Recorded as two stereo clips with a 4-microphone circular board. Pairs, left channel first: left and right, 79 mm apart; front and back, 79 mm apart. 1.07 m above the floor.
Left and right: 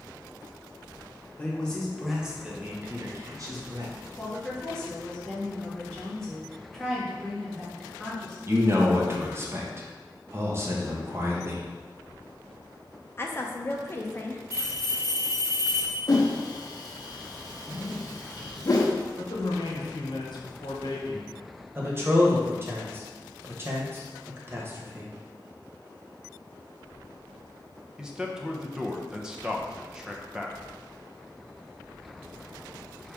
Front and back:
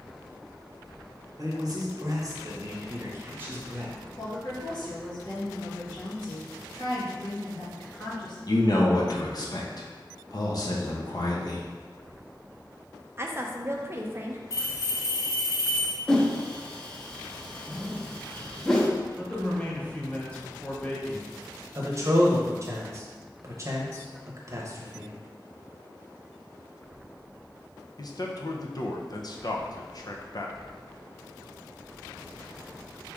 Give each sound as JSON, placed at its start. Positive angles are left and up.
{"t": 1.4, "sound": "a man speaking", "azimuth_deg": 160, "distance_m": 1.1}
{"t": 4.2, "sound": "a woman speaking", "azimuth_deg": 10, "distance_m": 1.4}
{"t": 8.5, "sound": "a man speaking", "azimuth_deg": -35, "distance_m": 0.8}
{"t": 13.2, "sound": "a woman speaking", "azimuth_deg": 135, "distance_m": 0.5}
{"t": 14.5, "sound": "a bell", "azimuth_deg": -45, "distance_m": 1.6}
{"t": 16.1, "sound": "a whoosh", "azimuth_deg": 80, "distance_m": 0.6}
{"t": 19.2, "sound": "a man speaking", "azimuth_deg": 75, "distance_m": 1.0}
{"t": 21.8, "sound": "a man speaking", "azimuth_deg": -145, "distance_m": 0.9}
{"t": 28.0, "sound": "a man speaking", "azimuth_deg": -10, "distance_m": 0.5}